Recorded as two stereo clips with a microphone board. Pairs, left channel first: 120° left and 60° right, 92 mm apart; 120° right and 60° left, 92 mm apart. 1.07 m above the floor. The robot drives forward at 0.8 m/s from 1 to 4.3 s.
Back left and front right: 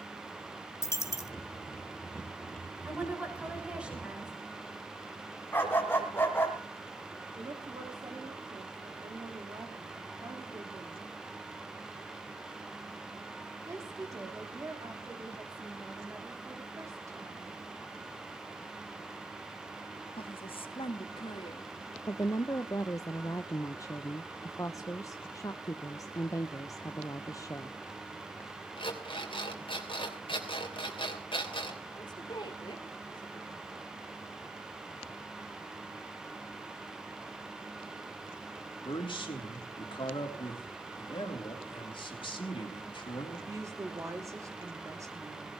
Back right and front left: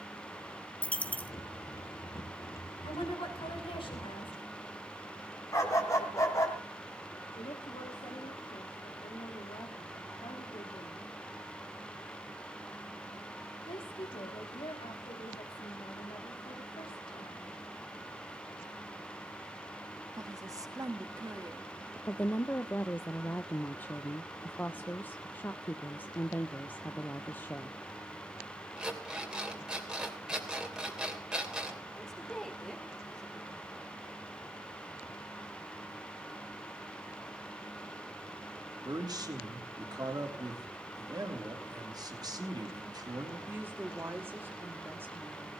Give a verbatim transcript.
I wonder what color hair she has. This we did a year after we had seen one another for the first time. That was a splendid period. Of the number of letters that arrived in my children, the Fosters, shopkeepers, and bankers had the largest share. Very soon, we caught up with the animal and succeeded in killing. He is the wisest and best man.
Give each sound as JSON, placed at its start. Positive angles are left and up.
{"t": 0.8, "sound": "a dropped coin", "azimuth_deg": 170, "distance_m": 0.7}
{"t": 2.8, "sound": "a woman speaking", "azimuth_deg": -130, "distance_m": 4.0}
{"t": 5.5, "sound": "a dog barking", "azimuth_deg": -175, "distance_m": 3.0}
{"t": 7.4, "sound": "a woman speaking", "azimuth_deg": -95, "distance_m": 2.0}
{"t": 13.7, "sound": "a woman speaking", "azimuth_deg": -115, "distance_m": 3.0}
{"t": 20.1, "sound": "a woman speaking", "azimuth_deg": 110, "distance_m": 1.5}
{"t": 22.1, "sound": "a woman speaking", "azimuth_deg": 170, "distance_m": 0.5}
{"t": 28.8, "sound": "an alarm clock", "azimuth_deg": 140, "distance_m": 3.0}
{"t": 31.9, "sound": "a woman speaking", "azimuth_deg": 155, "distance_m": 3.5}
{"t": 38.9, "sound": "a man speaking", "azimuth_deg": 100, "distance_m": 3.0}
{"t": 43.5, "sound": "a woman speaking", "azimuth_deg": -5, "distance_m": 2.5}